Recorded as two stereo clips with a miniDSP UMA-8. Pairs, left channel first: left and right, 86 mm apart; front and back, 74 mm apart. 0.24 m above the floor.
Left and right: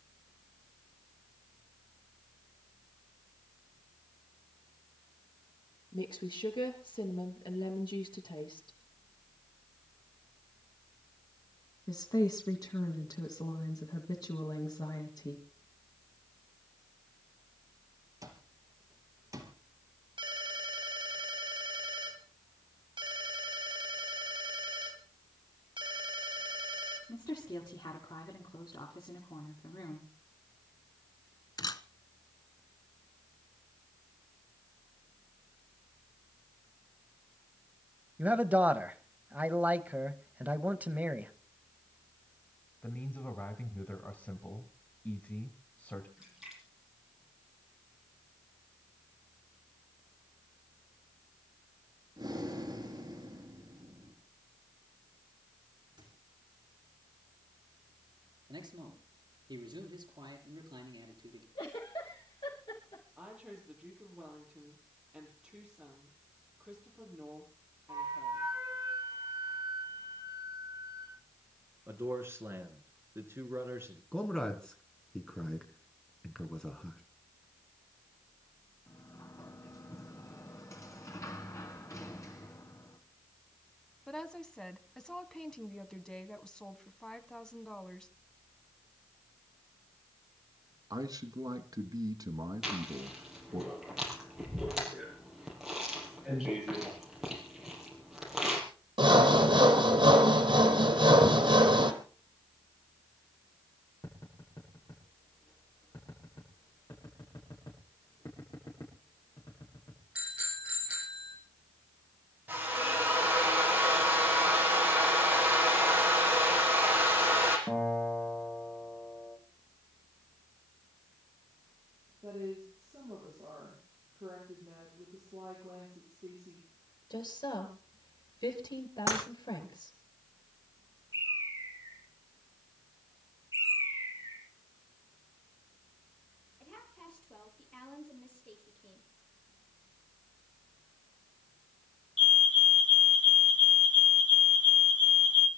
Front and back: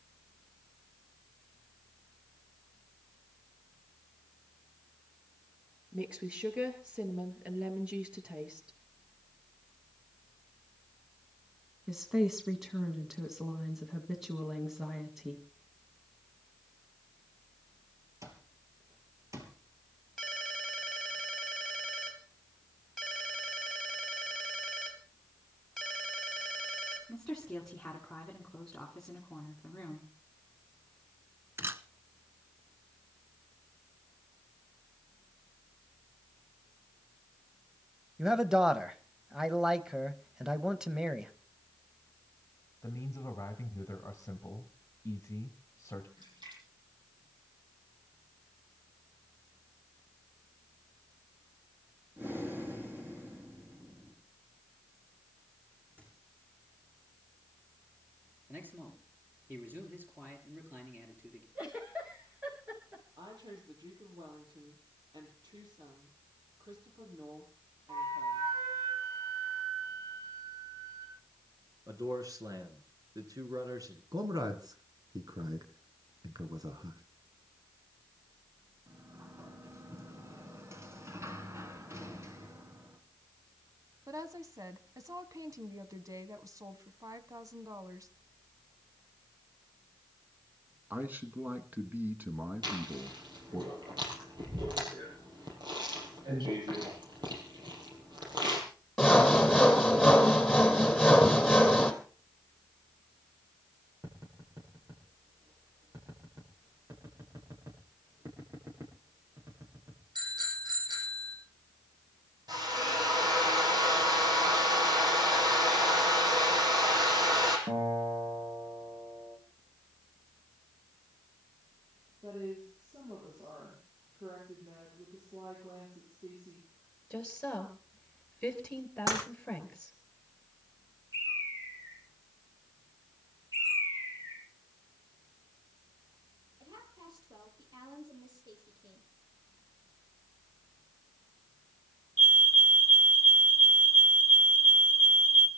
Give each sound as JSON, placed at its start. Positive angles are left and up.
{"t": 5.9, "sound": "a woman speaking", "azimuth_deg": 105, "distance_m": 4.0}
{"t": 11.9, "sound": "a woman speaking", "azimuth_deg": 95, "distance_m": 1.8}
{"t": 18.2, "sound": "an alarm clock", "azimuth_deg": -135, "distance_m": 3.5}
{"t": 20.2, "sound": "a ringtone", "azimuth_deg": -90, "distance_m": 3.0}
{"t": 27.1, "sound": "a woman speaking", "azimuth_deg": 80, "distance_m": 3.0}
{"t": 31.6, "sound": "a camera shutter", "azimuth_deg": 125, "distance_m": 0.8}
{"t": 38.2, "sound": "a man speaking", "azimuth_deg": -115, "distance_m": 0.9}
{"t": 42.8, "sound": "a man speaking", "azimuth_deg": 40, "distance_m": 1.9}
{"t": 46.2, "sound": "a splash", "azimuth_deg": -175, "distance_m": 5.5}
{"t": 52.2, "sound": "breathing", "azimuth_deg": -120, "distance_m": 4.0}
{"t": 56.0, "sound": "a squeak", "azimuth_deg": -115, "distance_m": 6.5}
{"t": 58.5, "sound": "a man speaking", "azimuth_deg": -120, "distance_m": 5.0}
{"t": 61.5, "sound": "a giggle", "azimuth_deg": 110, "distance_m": 5.5}
{"t": 63.2, "sound": "a woman speaking", "azimuth_deg": -170, "distance_m": 8.0}
{"t": 67.9, "sound": "a flute", "azimuth_deg": -145, "distance_m": 9.5}
{"t": 71.9, "sound": "a man speaking", "azimuth_deg": -150, "distance_m": 3.0}
{"t": 74.1, "sound": "a man speaking", "azimuth_deg": 170, "distance_m": 2.5}
{"t": 78.9, "sound": "a sliding door", "azimuth_deg": 135, "distance_m": 2.0}
{"t": 84.1, "sound": "a woman speaking", "azimuth_deg": 170, "distance_m": 1.5}
{"t": 90.9, "sound": "a man speaking", "azimuth_deg": -120, "distance_m": 1.9}
{"t": 92.6, "sound": "chewing", "azimuth_deg": -175, "distance_m": 5.5}
{"t": 99.0, "sound": "sawing", "azimuth_deg": -85, "distance_m": 2.0}
{"t": 104.0, "sound": "tapping", "azimuth_deg": 135, "distance_m": 7.5}
{"t": 110.2, "sound": "a bicycle bell", "azimuth_deg": -165, "distance_m": 7.0}
{"t": 112.5, "sound": "a drill", "azimuth_deg": -160, "distance_m": 4.5}
{"t": 117.7, "sound": "a guitar", "azimuth_deg": -175, "distance_m": 7.5}
{"t": 122.2, "sound": "a woman speaking", "azimuth_deg": -145, "distance_m": 9.0}
{"t": 127.1, "sound": "a woman speaking", "azimuth_deg": 75, "distance_m": 4.5}
{"t": 129.1, "sound": "breaking glass", "azimuth_deg": -145, "distance_m": 7.0}
{"t": 131.1, "sound": "a bird", "azimuth_deg": -140, "distance_m": 7.5}
{"t": 136.6, "sound": "a woman speaking", "azimuth_deg": 165, "distance_m": 5.5}
{"t": 142.2, "sound": "a fire alarm", "azimuth_deg": 30, "distance_m": 1.9}